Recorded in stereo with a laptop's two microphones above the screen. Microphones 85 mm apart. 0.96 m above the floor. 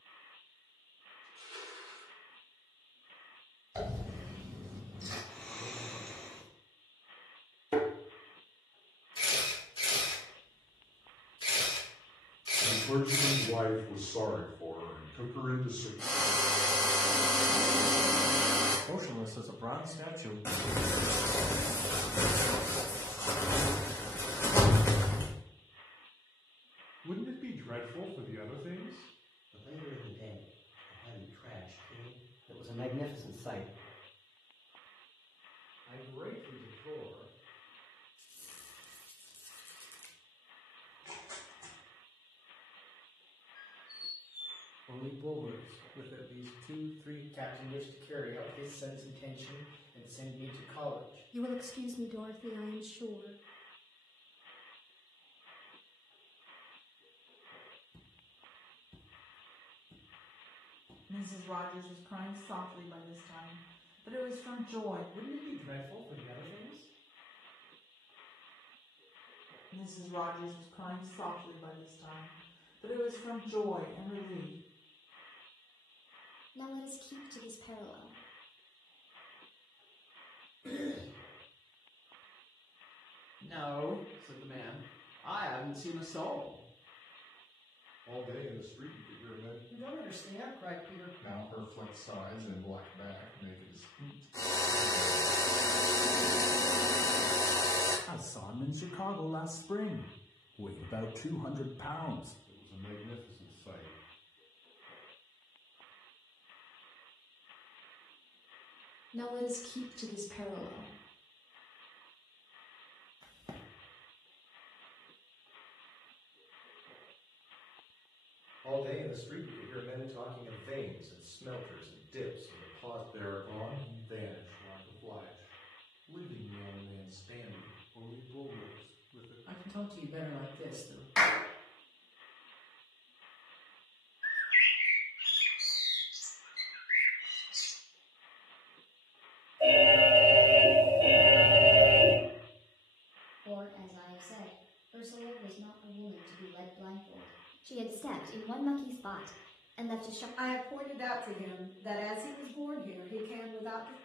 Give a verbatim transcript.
The clergyman's wife was sorry for her and took her into security. Motionless as a bronze statue. Wouldn't it be dreadful for the other things? But later in the day, a heavy crash came. It was a magnificent sight. I greatly deplore. Only bulwarks, with at least two, three. Captain wished to carry out his son's intention and send me to college. You will excuse me, Dorothy, I am sure. Missus Rogers was crying softly by this time, but it was from joy. Wouldn't it be dreadful for the other things? Missus Rogers was crying softly by this time, but it was from joy and relief. Now let us keep to this parallel. No, said the man. I haven't seen a soul. All day in the street you could hear a man. You don't understand, cried Peter. Now her flat sides and black back make his feet. I saw him in Chicago last spring. Weighed about two hundred pounds. It was a magnificent sight. Now let us keep to this parallel. All day in the street you could hear men talking of veins and smelters and dips and deposits. Thereupon he vanished like a flash, leaving the old man standing, only bulwarks with it. I can talk to you better like this, though. Or, as I have said, Ursula was not a woman to be led blindfold. She had stepped in one mucky spot and left a sharp. I have pointed out to him that as he was born here, he can, without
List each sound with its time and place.
1.2 s crushing: 75° right (ahead or behind), 1.4 m
3.8 s a dropped coin: 40° right (ahead or behind), 1.3 m
5.3 s snoring: 10° left (ahead or behind), 0.6 m
7.7 s a thud: 10° left (ahead or behind), 1.8 m
9.2 s a camera shutter: 70° left (ahead or behind), 1.0 m
12.6 s a man speaking: 15° left (ahead or behind), 2.0 m
16.0 s a drill: 5° left (ahead or behind), 0.8 m
18.9 s a man speaking: 40° right (ahead or behind), 0.6 m
20.4 s crumpling: 30° left (ahead or behind), 0.9 m
27.0 s a man speaking: 15° right (ahead or behind), 0.5 m
29.5 s a man speaking: 5° right (ahead or behind), 1.8 m
32.5 s a man speaking: centre (ahead or behind), 1.8 m
35.9 s a man speaking: 45° right (ahead or behind), 1.0 m
38.2 s a squeak: 25° left (ahead or behind), 0.7 m
40.8 s tearing paper: 40° right (ahead or behind), 0.8 m
43.5 s a squeak: 50° left (ahead or behind), 1.1 m
44.9 s a man speaking: 30° right (ahead or behind), 0.6 m
47.3 s a man speaking: 25° left (ahead or behind), 1.7 m
51.3 s a woman speaking: 5° right (ahead or behind), 0.7 m
57.9 s footsteps: 5° right (ahead or behind), 1.0 m; by 61.0 s 25° right (ahead or behind), 2.5 m
61.1 s a woman speaking: 15° right (ahead or behind), 0.6 m
65.1 s a man speaking: 40° right (ahead or behind), 1.5 m
69.7 s a woman speaking: 55° left (ahead or behind), 0.7 m
76.5 s a woman speaking: 65° left (ahead or behind), 0.6 m
80.6 s a cough: 10° left (ahead or behind), 1.8 m
83.4 s a man speaking: centre (ahead or behind), 0.6 m
88.1 s a man speaking: 25° right (ahead or behind), 1.0 m
89.7 s a man speaking: 15° left (ahead or behind), 0.9 m
91.2 s a man speaking: 65° left (ahead or behind), 1.5 m
94.3 s a drill: 40° left (ahead or behind), 0.6 m
98.1 s a man speaking: 40° left (ahead or behind), 0.7 m
102.5 s a man speaking: 15° left (ahead or behind), 1.0 m
109.1 s a woman speaking: 5° left (ahead or behind), 1.3 m
113.2 s a crack: 50° right (ahead or behind), 0.7 m
118.6 s a man speaking: 15° right (ahead or behind), 1.7 m
123.1 s a man speaking: 45° right (ahead or behind), 1.6 m
128.0 s a man speaking: 40° left (ahead or behind), 0.7 m
129.5 s a man speaking: 80° right, 1.2 m
131.2 s a clap: 5° left (ahead or behind), 0.9 m
134.2 s a bird: 45° left (ahead or behind), 0.5 m
139.6 s an alarm: 50° right (ahead or behind), 2.5 m
143.4 s a woman speaking: 80° right, 1.2 m
147.7 s a woman speaking: 15° left (ahead or behind), 0.5 m
150.4 s a woman speaking: 20° right (ahead or behind), 0.8 m